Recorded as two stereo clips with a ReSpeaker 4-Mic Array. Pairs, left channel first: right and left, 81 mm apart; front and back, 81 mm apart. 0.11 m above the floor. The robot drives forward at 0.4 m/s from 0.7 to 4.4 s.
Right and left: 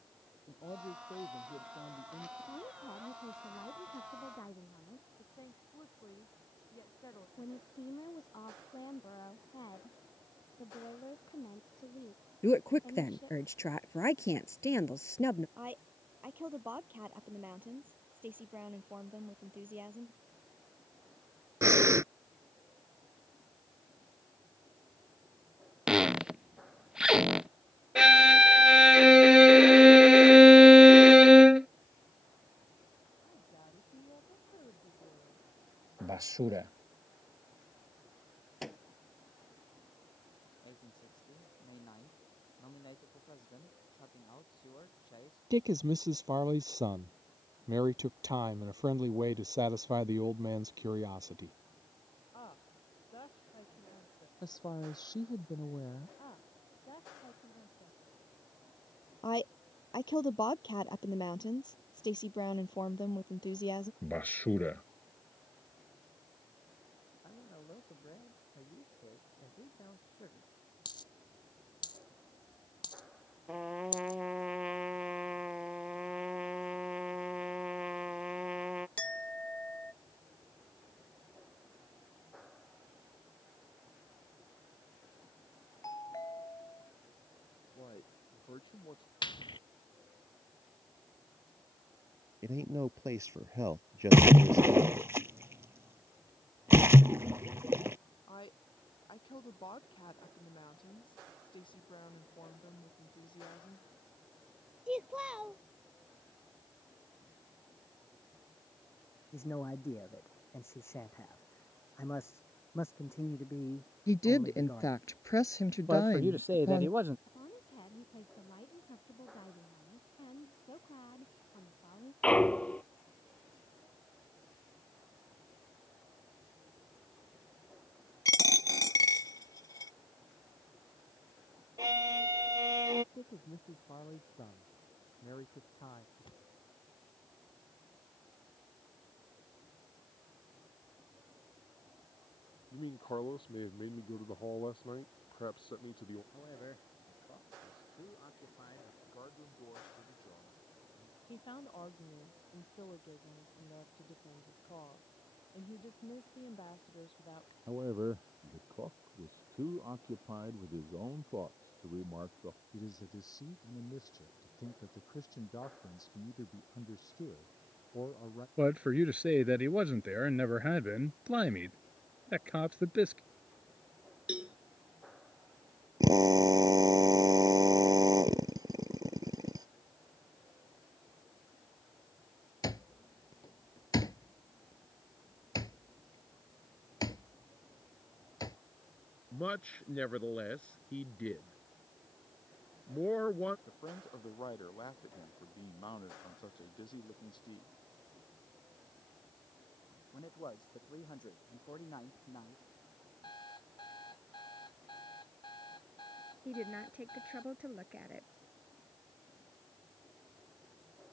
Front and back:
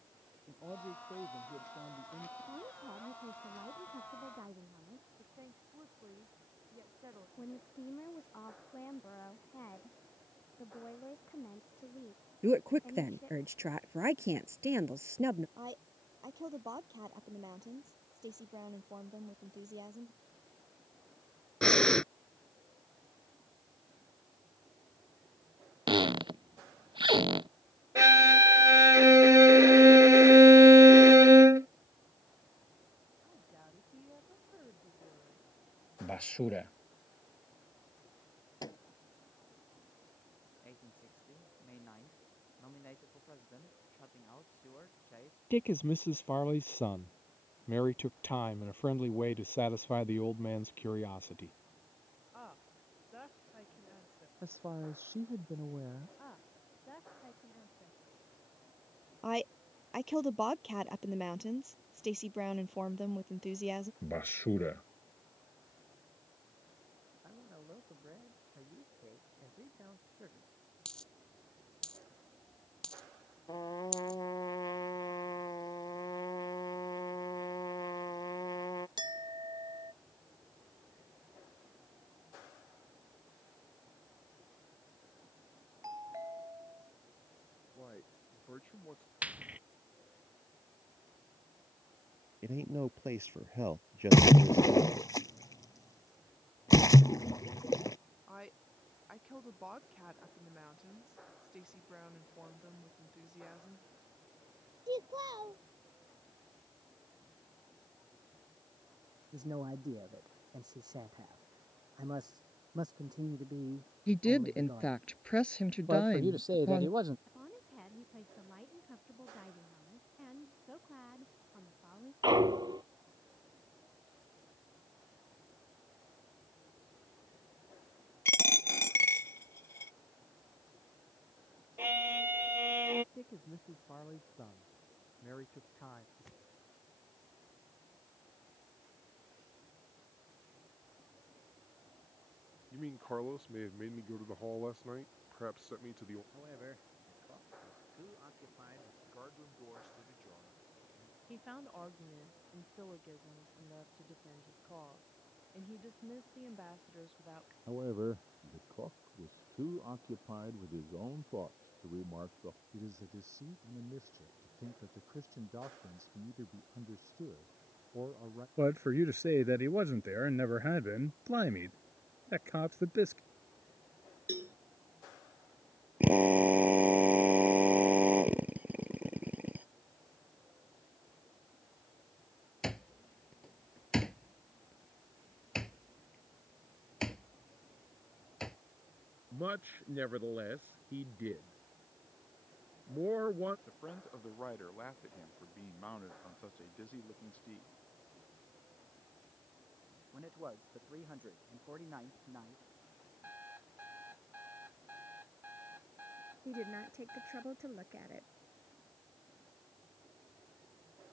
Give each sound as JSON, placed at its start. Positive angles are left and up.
{"t": 0.5, "sound": "a man speaking", "azimuth_deg": -100}
{"t": 2.4, "sound": "a woman speaking", "azimuth_deg": -130}
{"t": 5.2, "sound": "a woman speaking", "azimuth_deg": -130}
{"t": 7.4, "sound": "a woman speaking", "azimuth_deg": -60}
{"t": 12.4, "sound": "a woman speaking", "azimuth_deg": -135}
{"t": 15.6, "sound": "a woman speaking", "azimuth_deg": 155}
{"t": 21.6, "sound": "breathing", "azimuth_deg": 75}
{"t": 25.9, "sound": "a squeak", "azimuth_deg": 170}
{"t": 27.9, "sound": "a violin", "azimuth_deg": 165}
{"t": 33.2, "sound": "a woman speaking", "azimuth_deg": -100}
{"t": 36.0, "sound": "a man speaking", "azimuth_deg": 70}
{"t": 38.6, "sound": "a microwave", "azimuth_deg": -5}
{"t": 40.6, "sound": "a man speaking", "azimuth_deg": -65}
{"t": 45.5, "sound": "a man speaking", "azimuth_deg": 60}
{"t": 52.3, "sound": "a woman speaking", "azimuth_deg": -95}
{"t": 54.4, "sound": "a woman speaking", "azimuth_deg": -120}
{"t": 56.2, "sound": "a woman speaking", "azimuth_deg": -75}
{"t": 59.2, "sound": "a woman speaking", "azimuth_deg": -90}
{"t": 64.0, "sound": "a man speaking", "azimuth_deg": -40}
{"t": 67.2, "sound": "a man speaking", "azimuth_deg": -120}
{"t": 70.8, "sound": "a dropped coin", "azimuth_deg": -80}
{"t": 73.5, "sound": "a trumpet", "azimuth_deg": 15}
{"t": 79.0, "sound": "a clink", "azimuth_deg": -165}
{"t": 85.8, "sound": "a doorbell", "azimuth_deg": -130}
{"t": 87.8, "sound": "a man speaking", "azimuth_deg": -75}
{"t": 89.2, "sound": "frying", "azimuth_deg": -105}
{"t": 92.4, "sound": "a man speaking", "azimuth_deg": 130}
{"t": 94.1, "sound": "a splash", "azimuth_deg": 35}
{"t": 98.3, "sound": "a woman speaking", "azimuth_deg": -95}
{"t": 104.9, "sound": "a child speaking", "azimuth_deg": 165}
{"t": 109.3, "sound": "a man speaking", "azimuth_deg": -150}
{"t": 114.1, "sound": "a woman speaking", "azimuth_deg": -70}
{"t": 115.9, "sound": "a man speaking", "azimuth_deg": 150}
{"t": 117.3, "sound": "a woman speaking", "azimuth_deg": -90}
{"t": 122.2, "sound": "a clunk", "azimuth_deg": -165}
{"t": 128.2, "sound": "a dropped coin", "azimuth_deg": -55}
{"t": 131.8, "sound": "a violin", "azimuth_deg": 125}
{"t": 133.1, "sound": "a man speaking", "azimuth_deg": -75}
{"t": 136.2, "sound": "tearing paper", "azimuth_deg": -85}
{"t": 142.7, "sound": "a man speaking", "azimuth_deg": -95}
{"t": 146.3, "sound": "a man speaking", "azimuth_deg": -120}
{"t": 149.0, "sound": "a man speaking", "azimuth_deg": -90}
{"t": 151.3, "sound": "a woman speaking", "azimuth_deg": -95}
{"t": 157.7, "sound": "a man speaking", "azimuth_deg": 135}
{"t": 162.7, "sound": "a man speaking", "azimuth_deg": -130}
{"t": 168.6, "sound": "a man speaking", "azimuth_deg": 155}
{"t": 174.3, "sound": "a cowbell", "azimuth_deg": 155}
{"t": 176.0, "sound": "a drill", "azimuth_deg": 115}
{"t": 182.6, "sound": "an alarm clock", "azimuth_deg": -80}
{"t": 189.3, "sound": "a man speaking", "azimuth_deg": -150}
{"t": 193.7, "sound": "a man speaking", "azimuth_deg": -70}
{"t": 200.1, "sound": "a man speaking", "azimuth_deg": -110}
{"t": 203.2, "sound": "an alarm clock", "azimuth_deg": -110}
{"t": 206.4, "sound": "a woman speaking", "azimuth_deg": 155}